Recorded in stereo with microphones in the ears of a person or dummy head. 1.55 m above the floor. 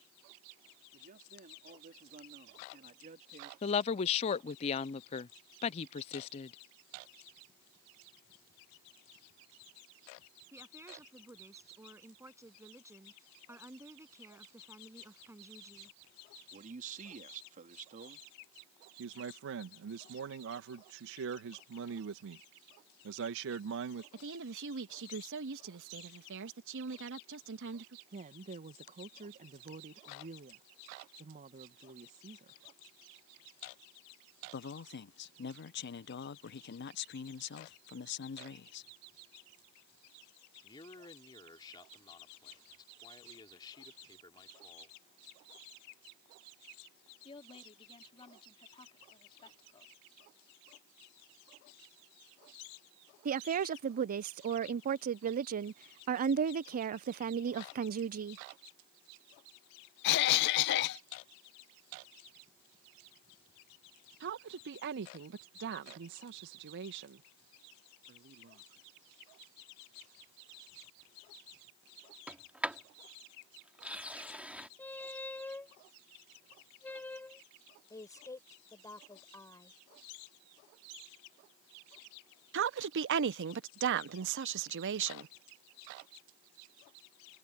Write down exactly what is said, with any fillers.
Just then, all this was unknown, and I judged him. The lover was short with the onlooker, but he persisted. The affairs of the Buddhist or imported religion are under the care of the family of Kanjuji. What do you see? Asked Featherstone. He is my friend, and this morning offered to share his money with me, as I shared mine with... At the end of a few weeks, she grew so used to the state of affairs that she only got up just in time to... Then there was the cultured and devoted Aurelia, the mother of Julius Caesar. Above all things, never chain a dog where he cannot screen himself from the sun's rays. Nearer and nearer shot the monoplane, as quietly as a sheet of paper might fall. The old lady began to rummage in her pocket for her spectacles. The affairs of the Buddhist or imported religion are under the care of the family of Kanjuji. How could it be anything but damp in such a situation? Early luck. They escaped the baffled eye. How could it be anything but damp in such a situation?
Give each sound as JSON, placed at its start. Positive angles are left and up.
{"t": 0.9, "sound": "a man speaking", "side_deg": -50}
{"t": 3.6, "sound": "a woman speaking", "side_deg": 35}
{"t": 10.5, "sound": "a woman speaking", "side_deg": -10}
{"t": 16.5, "sound": "a man speaking", "side_deg": -45}
{"t": 19.0, "sound": "a man speaking", "side_deg": -70}
{"t": 24.1, "sound": "a woman speaking", "side_deg": -70}
{"t": 28.1, "sound": "a woman speaking", "side_deg": -40}
{"t": 34.5, "sound": "a man speaking", "side_deg": 60}
{"t": 40.6, "sound": "a man speaking", "side_deg": 20}
{"t": 47.2, "sound": "a woman speaking", "side_deg": 30}
{"t": 53.2, "sound": "a woman speaking", "side_deg": -45}
{"t": 60.0, "sound": "a cough", "side_deg": 60}
{"t": 64.2, "sound": "a woman speaking", "side_deg": -60}
{"t": 68.1, "sound": "a man speaking", "side_deg": -55}
{"t": 72.3, "sound": "a sliding door", "side_deg": -5}
{"t": 74.8, "sound": "a squeak", "side_deg": 10}
{"t": 77.9, "sound": "a woman speaking", "side_deg": 20}
{"t": 82.5, "sound": "a woman speaking", "side_deg": -65}